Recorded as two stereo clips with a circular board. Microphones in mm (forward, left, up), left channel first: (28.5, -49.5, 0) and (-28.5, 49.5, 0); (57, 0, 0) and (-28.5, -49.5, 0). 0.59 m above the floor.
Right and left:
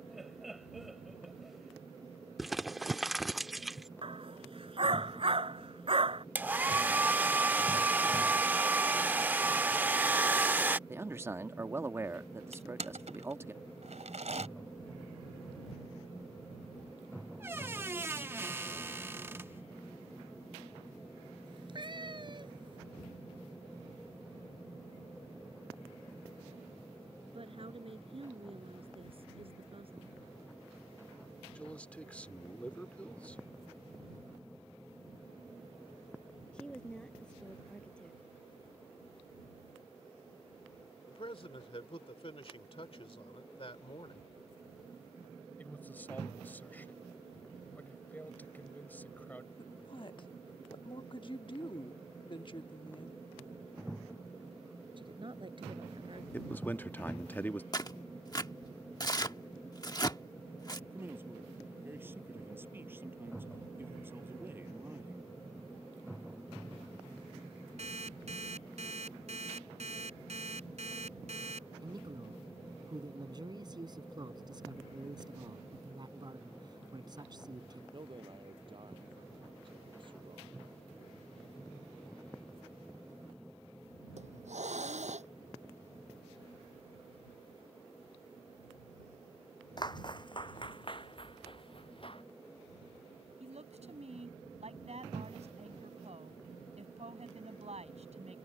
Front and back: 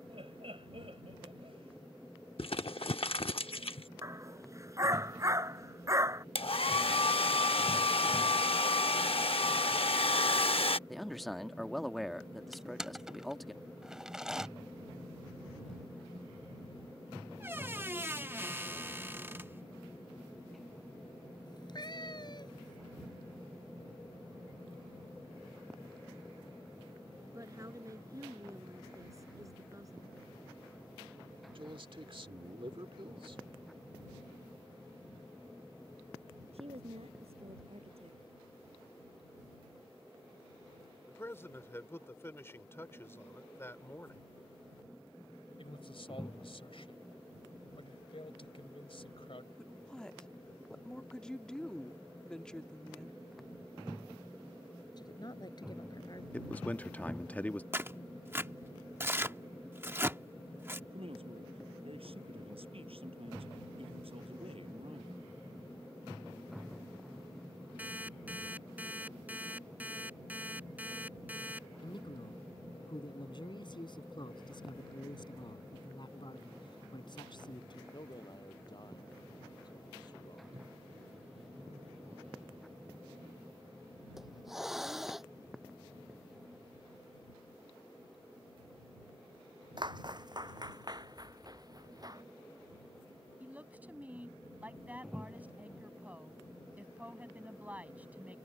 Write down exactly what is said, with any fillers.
The undersigned are well aware that this protest will be altogether... But how to make him realize this is the puzzle. Jonas takes some liver pills? He was not a skilled architect. The president had put the finishing touches on it that morning. It was a solid assertion, but he failed to convince the crowd. What? What more could you do? Ventured the man. She did not like to give up her argument. It was wintertime, and Teddy was... Criminals were very secretive in speech, sometimes giving themselves away and running. Nikolov, who the luxurious use of clothes discovered earliest of all, in that bargain, when such seemed to... Hilda and I are dying. He looked to me like that artist Edgar Poe, if Poe had been obliged to make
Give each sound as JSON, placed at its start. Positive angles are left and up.
{"t": 0.1, "sound": "laughter", "azimuth_deg": -150}
{"t": 2.4, "sound": "crumpling", "azimuth_deg": 30}
{"t": 4.0, "sound": "a dog barking", "azimuth_deg": 155}
{"t": 6.3, "sound": "a hair dryer", "azimuth_deg": 45}
{"t": 10.9, "sound": "a man speaking", "azimuth_deg": 120}
{"t": 12.5, "sound": "crushing", "azimuth_deg": 125}
{"t": 17.4, "sound": "a squeak", "azimuth_deg": 170}
{"t": 21.5, "sound": "a cat meowing", "azimuth_deg": 75}
{"t": 27.3, "sound": "a woman speaking", "azimuth_deg": 155}
{"t": 31.6, "sound": "a man speaking", "azimuth_deg": -135}
{"t": 36.5, "sound": "a woman speaking", "azimuth_deg": -140}
{"t": 41.1, "sound": "a man speaking", "azimuth_deg": -30}
{"t": 45.6, "sound": "a man speaking", "azimuth_deg": 15}
{"t": 49.6, "sound": "a woman speaking", "azimuth_deg": -50}
{"t": 55.0, "sound": "a woman speaking", "azimuth_deg": 75}
{"t": 56.3, "sound": "a man speaking", "azimuth_deg": -15}
{"t": 57.7, "sound": "tearing paper", "azimuth_deg": -95}
{"t": 60.9, "sound": "a man speaking", "azimuth_deg": -170}
{"t": 67.8, "sound": "an alarm clock", "azimuth_deg": 135}
{"t": 71.8, "sound": "a man speaking", "azimuth_deg": 70}
{"t": 77.9, "sound": "a man speaking", "azimuth_deg": 75}
{"t": 80.5, "sound": "a microwave", "azimuth_deg": -145}
{"t": 84.2, "sound": "a hiss", "azimuth_deg": 125}
{"t": 89.8, "sound": "footsteps", "azimuth_deg": -110}
{"t": 93.4, "sound": "a woman speaking", "azimuth_deg": 135}